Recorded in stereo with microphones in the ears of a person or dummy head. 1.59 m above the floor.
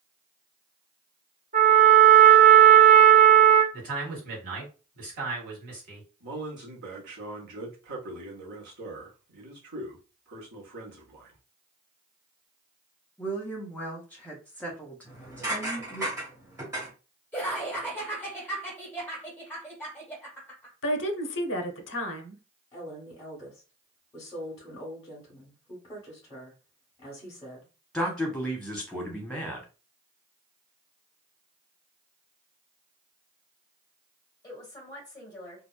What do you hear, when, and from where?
1.5 s a trumpet: 45° right (ahead or behind), 1.4 m
3.7 s a man speaking: 65° right (ahead or behind), 1.5 m
6.2 s a man speaking: 60° right (ahead or behind), 0.8 m
13.2 s a woman speaking: 5° left (ahead or behind), 0.8 m
15.1 s dishes clattering: 20° right (ahead or behind), 1.2 m
17.3 s laughter: 15° left (ahead or behind), 1.1 m
20.8 s a woman speaking: 60° left (ahead or behind), 0.5 m
22.7 s a woman speaking: 20° left (ahead or behind), 1.2 m
27.9 s a man speaking: 5° left (ahead or behind), 0.7 m
34.4 s a woman speaking: 20° left (ahead or behind), 1.5 m